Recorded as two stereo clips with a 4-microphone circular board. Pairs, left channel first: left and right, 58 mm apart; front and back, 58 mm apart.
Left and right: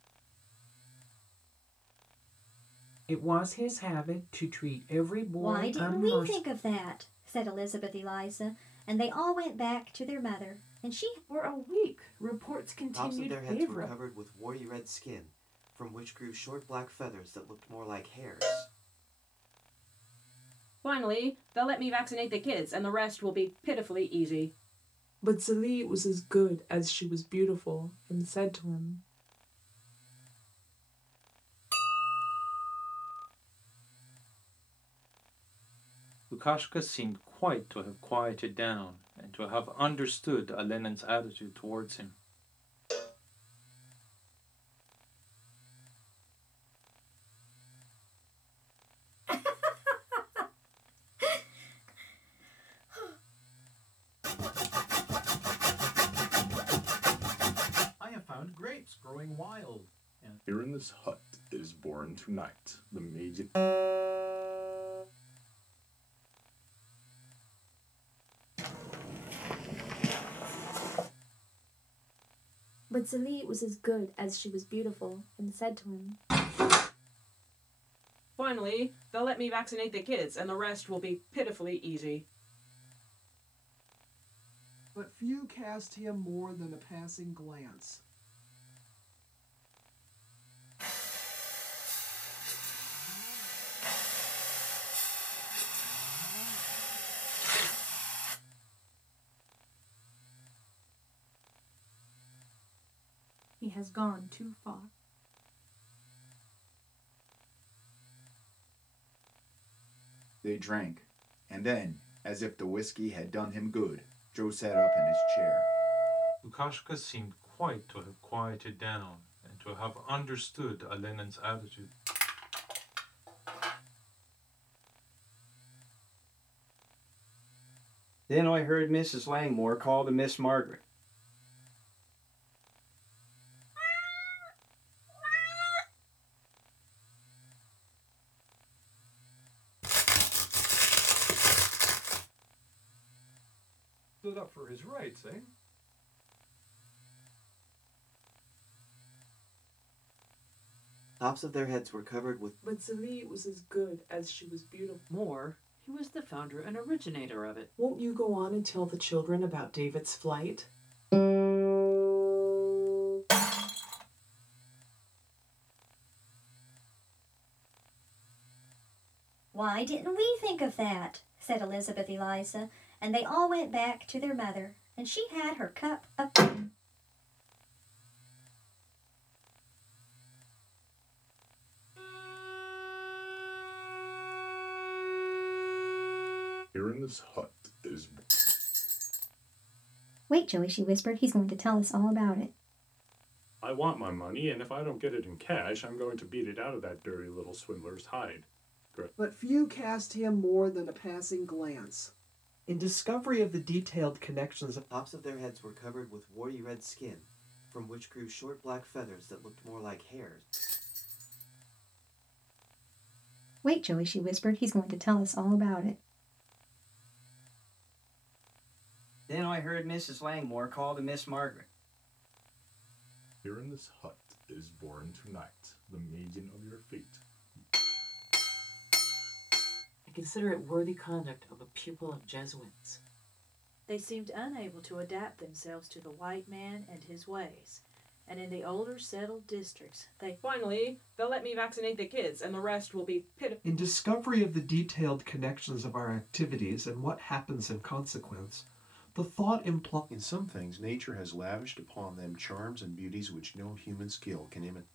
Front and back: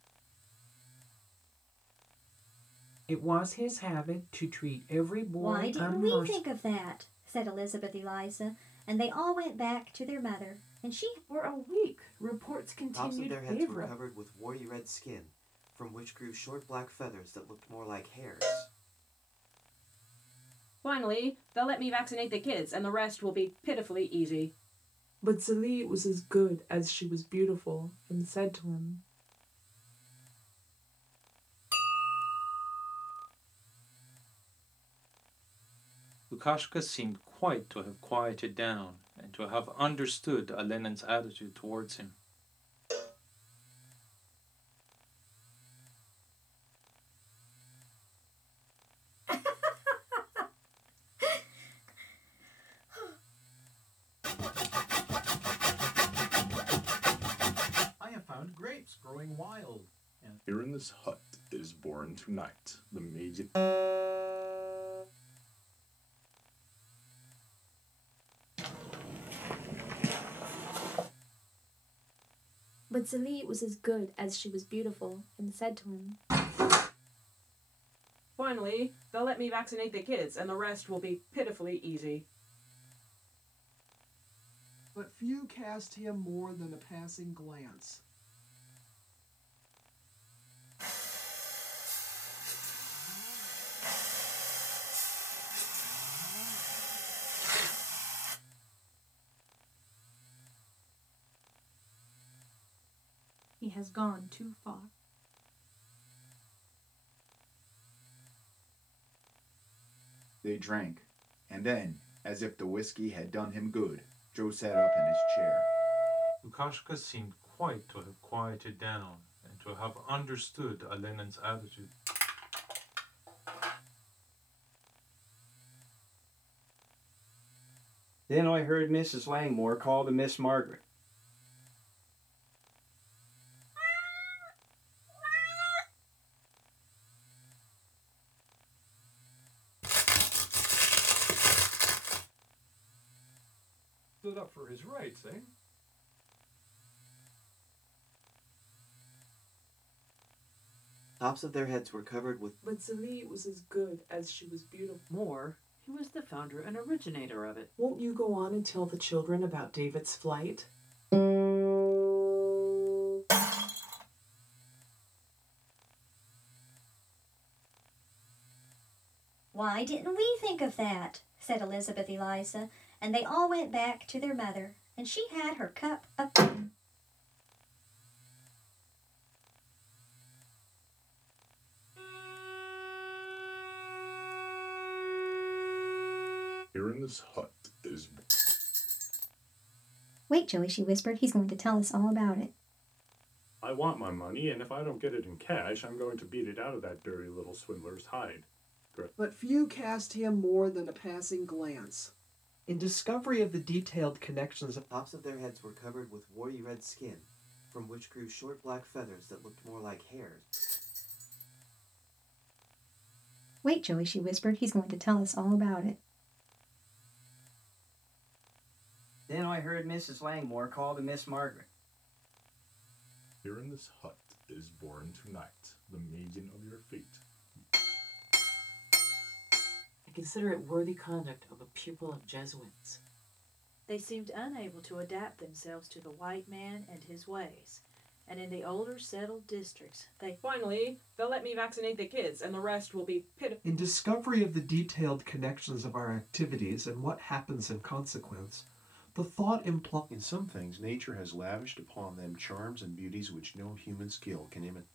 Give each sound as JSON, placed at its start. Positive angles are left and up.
{"t": 3.1, "sound": "a woman speaking", "azimuth_deg": 50, "distance_m": 1.3}
{"t": 5.4, "sound": "a woman speaking", "azimuth_deg": 150, "distance_m": 0.8}
{"t": 11.3, "sound": "a woman speaking", "azimuth_deg": -145, "distance_m": 2.0}
{"t": 12.9, "sound": "a man speaking", "azimuth_deg": -35, "distance_m": 1.0}
{"t": 18.4, "sound": "a cowbell", "azimuth_deg": -135, "distance_m": 1.4}
{"t": 20.8, "sound": "a woman speaking", "azimuth_deg": -20, "distance_m": 0.7}
{"t": 25.2, "sound": "a woman speaking", "azimuth_deg": 170, "distance_m": 1.7}
{"t": 31.7, "sound": "a bell", "azimuth_deg": 135, "distance_m": 0.6}
{"t": 36.3, "sound": "a man speaking", "azimuth_deg": 85, "distance_m": 0.7}
{"t": 42.9, "sound": "a cowbell", "azimuth_deg": 160, "distance_m": 0.7}
{"t": 49.3, "sound": "a giggle", "azimuth_deg": -140, "distance_m": 1.2}
{"t": 54.2, "sound": "sawing", "azimuth_deg": -70, "distance_m": 0.6}
{"t": 58.0, "sound": "a man speaking", "azimuth_deg": 150, "distance_m": 1.8}
{"t": 60.5, "sound": "a man speaking", "azimuth_deg": -85, "distance_m": 0.7}
{"t": 63.5, "sound": "a guitar", "azimuth_deg": -140, "distance_m": 0.6}
{"t": 68.6, "sound": "footsteps", "azimuth_deg": -110, "distance_m": 1.0}
{"t": 72.9, "sound": "a woman speaking", "azimuth_deg": 90, "distance_m": 1.0}
{"t": 76.3, "sound": "a dog barking", "azimuth_deg": -175, "distance_m": 1.1}
{"t": 78.4, "sound": "a woman speaking", "azimuth_deg": 175, "distance_m": 1.2}
{"t": 85.0, "sound": "a woman speaking", "azimuth_deg": -65, "distance_m": 1.2}
{"t": 90.8, "sound": "breathing", "azimuth_deg": 155, "distance_m": 1.0}
{"t": 93.8, "sound": "breathing", "azimuth_deg": 155, "distance_m": 0.6}
{"t": 97.4, "sound": "tearing paper", "azimuth_deg": 150, "distance_m": 1.6}
{"t": 103.6, "sound": "a woman speaking", "azimuth_deg": -120, "distance_m": 1.6}
{"t": 110.4, "sound": "a man speaking", "azimuth_deg": -160, "distance_m": 1.1}
{"t": 114.7, "sound": "a flute", "azimuth_deg": 90, "distance_m": 0.8}
{"t": 116.4, "sound": "a man speaking", "azimuth_deg": 170, "distance_m": 1.9}
{"t": 122.1, "sound": "crushing", "azimuth_deg": -155, "distance_m": 1.2}
{"t": 128.3, "sound": "a man speaking", "azimuth_deg": 170, "distance_m": 0.9}
{"t": 133.8, "sound": "a cat meowing", "azimuth_deg": 140, "distance_m": 0.6}
{"t": 139.8, "sound": "a crack", "azimuth_deg": 50, "distance_m": 0.6}
{"t": 144.2, "sound": "a man speaking", "azimuth_deg": -145, "distance_m": 1.7}
{"t": 151.2, "sound": "a man speaking", "azimuth_deg": -110, "distance_m": 0.8}
{"t": 152.6, "sound": "a woman speaking", "azimuth_deg": 155, "distance_m": 1.6}
{"t": 155.1, "sound": "a woman speaking", "azimuth_deg": 25, "distance_m": 0.7}
{"t": 157.8, "sound": "a woman speaking", "azimuth_deg": -140, "distance_m": 1.7}
{"t": 161.1, "sound": "a guitar", "azimuth_deg": 175, "distance_m": 1.3}
{"t": 163.3, "sound": "breaking glass", "azimuth_deg": 165, "distance_m": 1.2}
{"t": 169.5, "sound": "a woman speaking", "azimuth_deg": -60, "distance_m": 1.4}
{"t": 176.3, "sound": "a door slam", "azimuth_deg": -165, "distance_m": 1.4}
{"t": 182.0, "sound": "a violin", "azimuth_deg": 30, "distance_m": 1.1}
{"t": 186.7, "sound": "a man speaking", "azimuth_deg": -90, "distance_m": 1.3}
{"t": 188.3, "sound": "a bell", "azimuth_deg": -140, "distance_m": 0.8}
{"t": 190.3, "sound": "a woman speaking", "azimuth_deg": -75, "distance_m": 0.7}
{"t": 193.6, "sound": "a man speaking", "azimuth_deg": 0, "distance_m": 0.8}
{"t": 199.2, "sound": "a woman speaking", "azimuth_deg": 90, "distance_m": 0.8}
{"t": 202.7, "sound": "a man speaking", "azimuth_deg": -60, "distance_m": 1.0}
{"t": 204.9, "sound": "a man speaking", "azimuth_deg": 170, "distance_m": 1.7}
{"t": 210.5, "sound": "a bell", "azimuth_deg": 165, "distance_m": 1.3}
{"t": 213.6, "sound": "a woman speaking", "azimuth_deg": -125, "distance_m": 0.6}
{"t": 219.3, "sound": "a man speaking", "azimuth_deg": 180, "distance_m": 1.8}
{"t": 223.4, "sound": "a man speaking", "azimuth_deg": -45, "distance_m": 1.5}
{"t": 227.7, "sound": "a clink", "azimuth_deg": 155, "distance_m": 1.1}
{"t": 230.1, "sound": "a woman speaking", "azimuth_deg": 145, "distance_m": 1.2}
{"t": 233.9, "sound": "a woman speaking", "azimuth_deg": -45, "distance_m": 1.0}
{"t": 240.4, "sound": "a woman speaking", "azimuth_deg": 145, "distance_m": 1.1}
{"t": 243.6, "sound": "a man speaking", "azimuth_deg": 160, "distance_m": 2.0}
{"t": 250.1, "sound": "a man speaking", "azimuth_deg": -160, "distance_m": 1.3}